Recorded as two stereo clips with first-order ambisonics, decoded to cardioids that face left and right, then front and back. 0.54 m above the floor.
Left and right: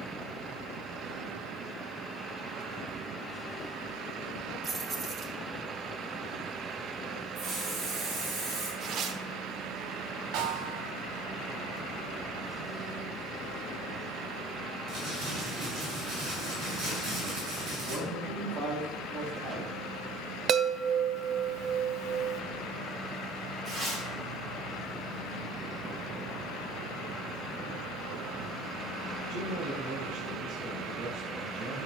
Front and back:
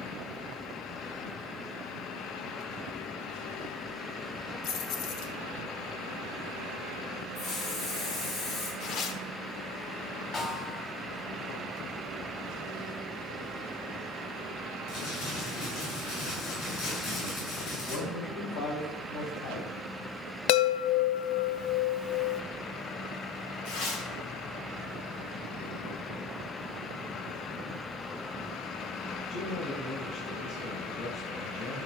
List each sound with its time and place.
4.6 s keys jangling: 20° right, 1.2 m
7.3 s a hiss: 40° right, 4 m
8.8 s tearing paper: 40° right, 0.9 m
10.3 s a snare drum: 65° right, 1.7 m
14.9 s crumpling: 35° right, 7.5 m
17.9 s a man speaking: 30° right, 5 m
20.5 s a chime: 25° right, 0.6 m
23.6 s tearing paper: 10° right, 3.5 m
29.3 s a man speaking: 55° right, 6 m